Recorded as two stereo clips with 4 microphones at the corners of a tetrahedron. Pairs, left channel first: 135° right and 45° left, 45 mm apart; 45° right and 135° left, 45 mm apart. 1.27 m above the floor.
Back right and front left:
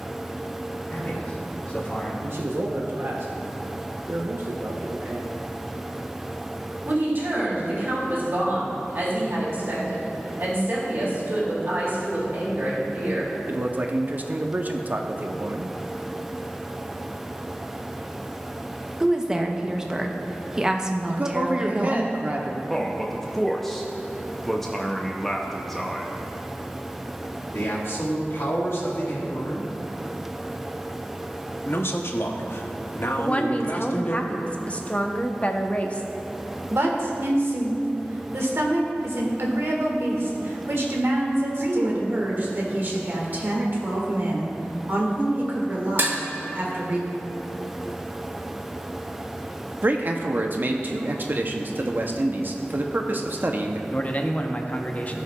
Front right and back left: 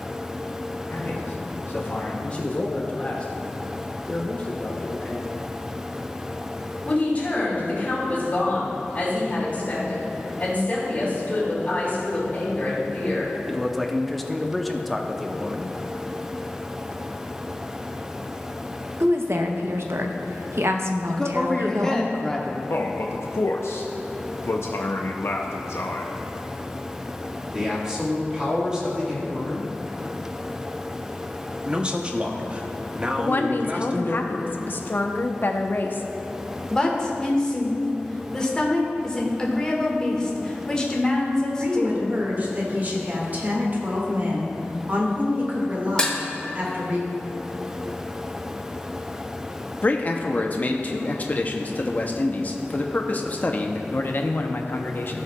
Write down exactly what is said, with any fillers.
happy so far. She was old enough to last. They're mostly lovely, okay? When he turned, the Count was gone, as he had expected, and Sepia stood with eyes full of anger and fear. It looked like an interesting diversion to talk with the old woman. Who is there in Petersburg? He asked involuntarily. Go over your head, cried the Oh, but of course. Blood's irony laughed in his eye. The absolute powers of the Emperor? No such luck. Now one means health and happiness, a stronger, better race. But, in sooth, the stomach is an agreeable beast which demands its due. Would urge that he should have ten or twelve men on whom he could rely after Reek. Brake afterwards made two expeditions to the West Indies for the purpose of studying, nor did anyone in my congregation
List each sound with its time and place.
0.9 s a man speaking: 85° right, 3 m; by 2.1 s 70° right, 3 m
2.2 s a man speaking: 15° left, 0.8 m
6.9 s a woman speaking: 5° left, 2.5 m
13.5 s a man speaking: 40° left, 0.5 m
19.0 s a woman speaking: 120° left, 0.7 m
21.1 s a man speaking: 20° left, 0.6 m
22.7 s a man speaking: 55° right, 0.5 m
27.5 s a man speaking: 150° right, 1.7 m
31.6 s a man speaking: 160° right, 0.8 m
33.2 s a woman speaking: 80° right, 0.7 m
36.7 s a woman speaking: 25° left, 1.6 m
41.6 s a woman speaking: 85° left, 1.8 m
46.0 s dishes clattering: 25° left, 1.0 m
49.8 s a man speaking: 5° left, 0.6 m
53.9 s a man speaking: 85° right, 0.8 m